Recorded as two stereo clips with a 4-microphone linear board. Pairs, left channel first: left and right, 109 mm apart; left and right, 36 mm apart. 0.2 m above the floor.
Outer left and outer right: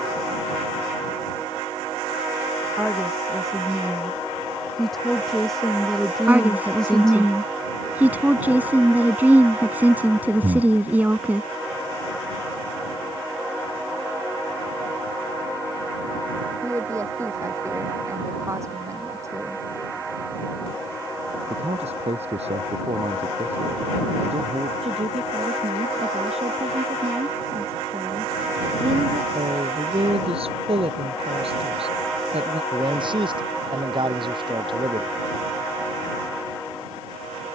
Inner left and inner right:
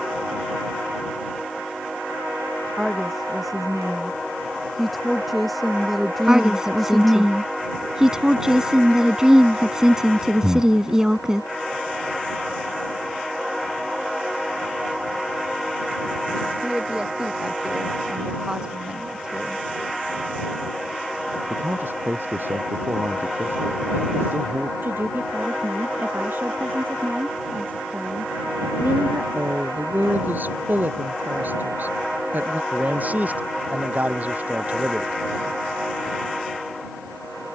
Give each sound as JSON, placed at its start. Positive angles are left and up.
{"t": 2.8, "sound": "a woman speaking", "side_deg": 0}
{"t": 6.3, "sound": "a woman speaking", "side_deg": -15}
{"t": 10.4, "sound": "breathing", "side_deg": -75}
{"t": 16.6, "sound": "a woman speaking", "side_deg": -25}
{"t": 21.5, "sound": "a man speaking", "side_deg": -70}
{"t": 24.8, "sound": "a woman speaking", "side_deg": -70}
{"t": 29.3, "sound": "a woman speaking", "side_deg": -65}
{"t": 32.7, "sound": "a man speaking", "side_deg": -50}